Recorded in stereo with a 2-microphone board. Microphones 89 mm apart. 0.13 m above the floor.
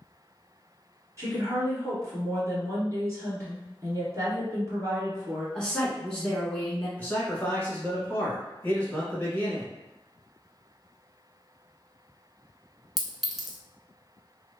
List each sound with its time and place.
1.2 s a woman speaking: 35° right (ahead or behind), 1.5 m
5.5 s a woman speaking: 10° left (ahead or behind), 1.1 m
7.0 s a man speaking: 20° left (ahead or behind), 1.2 m
13.0 s a clink: centre (ahead or behind), 0.6 m